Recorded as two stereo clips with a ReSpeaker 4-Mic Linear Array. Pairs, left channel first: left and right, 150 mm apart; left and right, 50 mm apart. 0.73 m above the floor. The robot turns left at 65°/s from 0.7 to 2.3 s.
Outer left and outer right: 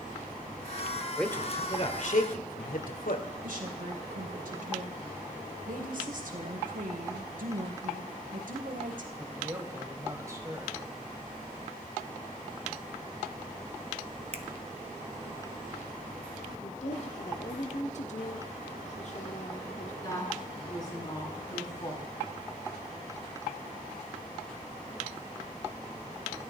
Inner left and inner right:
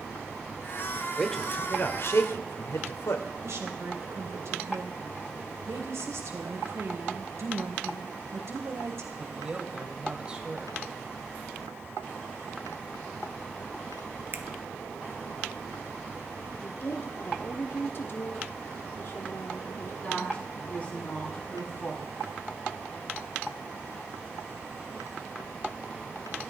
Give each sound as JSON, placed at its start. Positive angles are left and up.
{"t": 1.2, "sound": "a man speaking", "side_deg": 5, "distance_m": 2.5}
{"t": 3.4, "sound": "a woman speaking", "side_deg": -70, "distance_m": 3.5}
{"t": 9.2, "sound": "a man speaking", "side_deg": -20, "distance_m": 3.0}
{"t": 14.3, "sound": "a finger snap", "side_deg": -45, "distance_m": 1.2}
{"t": 16.6, "sound": "a woman speaking", "side_deg": 50, "distance_m": 1.4}
{"t": 20.0, "sound": "a woman speaking", "side_deg": 25, "distance_m": 8.0}